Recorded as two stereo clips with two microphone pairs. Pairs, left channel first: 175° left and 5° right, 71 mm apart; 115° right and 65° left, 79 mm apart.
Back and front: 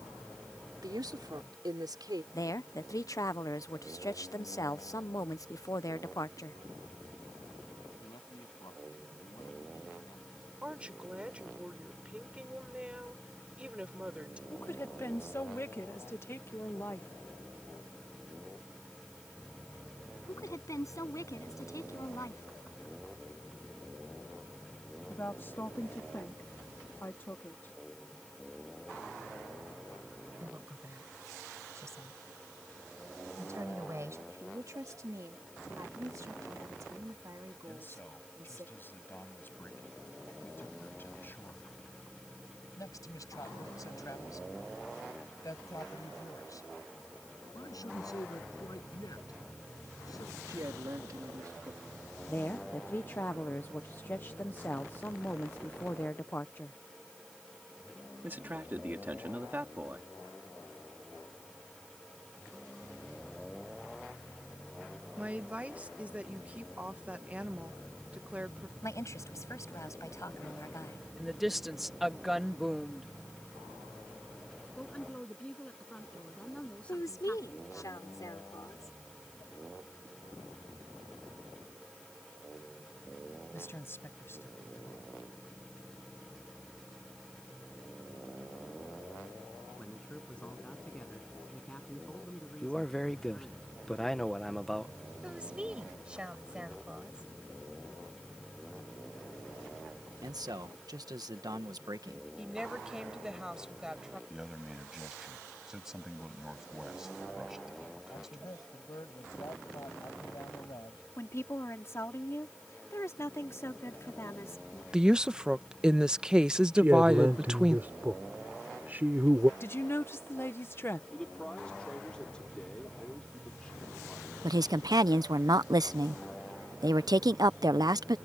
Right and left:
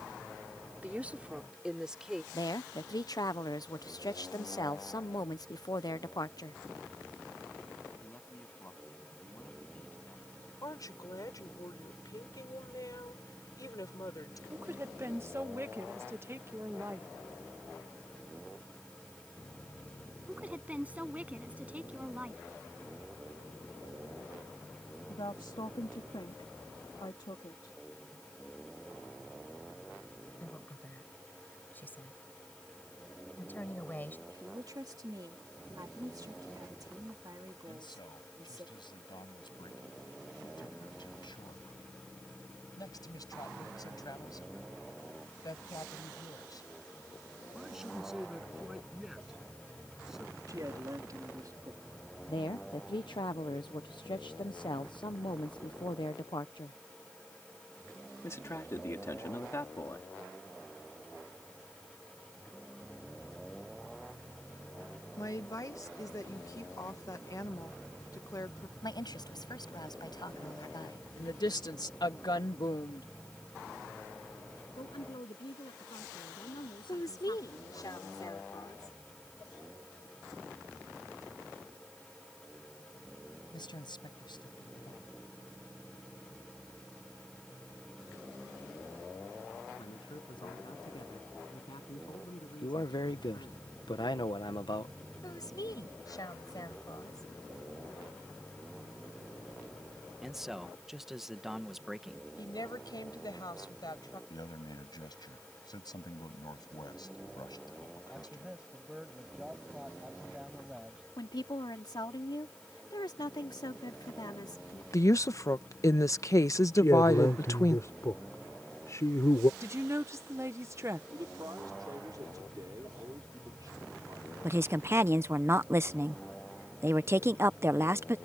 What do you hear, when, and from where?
0.8 s a woman speaking: 5° right; by 2.2 s 20° right
2.3 s a woman speaking: 155° right
8.0 s a man speaking: straight behind
10.6 s a woman speaking: 80° right
14.5 s a woman speaking: 120° left
20.3 s a woman speaking: 135° left
25.1 s a woman speaking: 130° right
30.4 s a woman speaking: 50° right
34.3 s a woman speaking: 30° left
37.7 s a man speaking: 125° right
42.8 s a man speaking: 150° right
47.5 s a man speaking: 150° left
50.5 s a man speaking: 25° left
52.3 s a woman speaking: 125° right
58.2 s a man speaking: 65° right
65.2 s a woman speaking: 75° right
68.8 s a woman speaking: 145° right
71.2 s a woman speaking: 90° right
74.8 s a woman speaking: 110° right
76.9 s a woman speaking: 150° right
83.5 s a man speaking: 130° right
89.8 s a man speaking: 110° right
92.6 s a man speaking: 100° right
95.2 s a woman speaking: 80° right
100.2 s a man speaking: 20° right
102.4 s a woman speaking: 85° right
104.3 s a man speaking: 90° right
108.1 s a man speaking: 145° left
111.2 s a woman speaking: 140° right
114.9 s a woman speaking: 80° right
116.8 s a man speaking: 70° right
119.6 s a woman speaking: 120° left
121.1 s a man speaking: 100° left
124.4 s a woman speaking: 10° left